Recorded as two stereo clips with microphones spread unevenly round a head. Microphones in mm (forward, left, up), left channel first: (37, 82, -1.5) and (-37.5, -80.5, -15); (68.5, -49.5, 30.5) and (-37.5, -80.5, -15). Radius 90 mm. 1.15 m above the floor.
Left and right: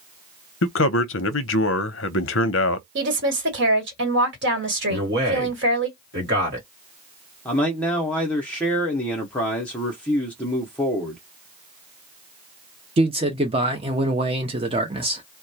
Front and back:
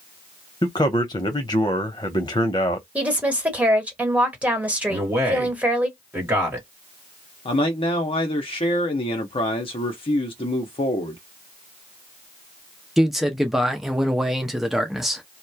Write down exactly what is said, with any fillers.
Two cupboards and every drawer have been turned out. He dismissed the carriage and walked down the street, in a way, feeling fairly... They got it. I might now either share in the enterprise or refuse to move forward. Jude said goodbye and went away into the darkness.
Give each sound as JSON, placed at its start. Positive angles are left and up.
{"t": 0.6, "sound": "a man speaking", "azimuth_deg": 90, "distance_m": 0.5}
{"t": 3.0, "sound": "a woman speaking", "azimuth_deg": -95, "distance_m": 1.4}
{"t": 4.9, "sound": "a man speaking", "azimuth_deg": -105, "distance_m": 1.3}
{"t": 7.5, "sound": "a man speaking", "azimuth_deg": -15, "distance_m": 0.7}
{"t": 13.0, "sound": "a man speaking", "azimuth_deg": -120, "distance_m": 0.5}